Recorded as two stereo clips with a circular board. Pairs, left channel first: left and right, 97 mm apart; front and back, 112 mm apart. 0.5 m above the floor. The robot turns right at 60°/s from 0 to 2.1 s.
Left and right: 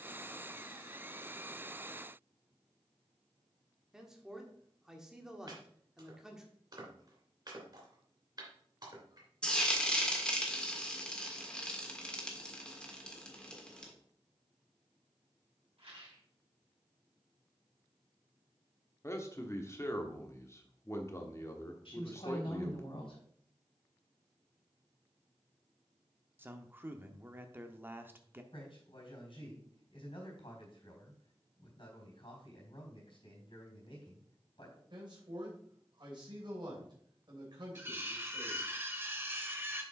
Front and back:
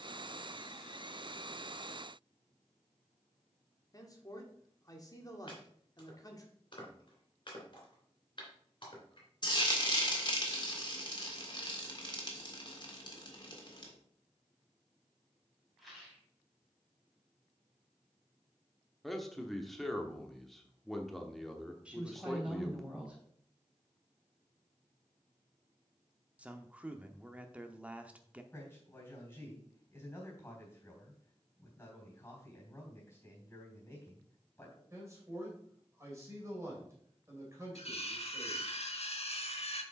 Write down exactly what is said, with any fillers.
Henceforth, I see the light and the country. As to these ceremonies, went on the other, she with was a quite slightly alone in the world. Some crewmen were at their last gasp. French Waijiangji is another pocket thriller, with not only coffee and rum mixed in during the making, but henceforth I see the light, and the country is saved.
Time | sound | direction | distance
3.9 | a man speaking | 10° right | 1.4 m
5.5 | chopping | 45° right | 3 m
9.4 | frying | 15° left | 1.5 m
15.8 | a rattle | 95° right | 3 m
19.0 | a man speaking | 85° left | 1.0 m
21.9 | a woman speaking | 100° left | 3 m
26.4 | a man speaking | 120° right | 0.8 m
28.5 | a man speaking | 70° left | 3.5 m
34.9 | a man speaking | 120° right | 3 m
37.8 | cutlery clinking | 20° right | 1.0 m